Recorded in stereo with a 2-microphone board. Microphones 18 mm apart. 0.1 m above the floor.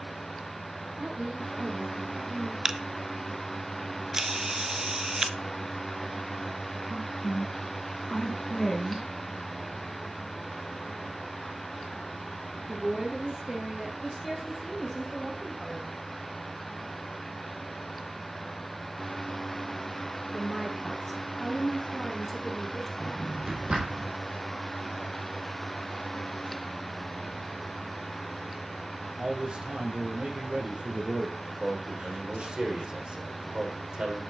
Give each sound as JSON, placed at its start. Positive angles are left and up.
{"t": 0.9, "sound": "a woman speaking", "side_deg": -70, "distance_m": 6.0}
{"t": 2.6, "sound": "a camera shutter", "side_deg": -30, "distance_m": 0.9}
{"t": 6.9, "sound": "a woman speaking", "side_deg": 10, "distance_m": 3.5}
{"t": 12.7, "sound": "a woman speaking", "side_deg": -20, "distance_m": 1.9}
{"t": 14.0, "sound": "a woman speaking", "side_deg": 0, "distance_m": 3.5}
{"t": 20.3, "sound": "a woman speaking", "side_deg": 10, "distance_m": 1.9}
{"t": 23.0, "sound": "a drawer", "side_deg": -50, "distance_m": 3.0}
{"t": 29.2, "sound": "a man speaking", "side_deg": -75, "distance_m": 4.0}
{"t": 31.5, "sound": "a man speaking", "side_deg": -55, "distance_m": 6.0}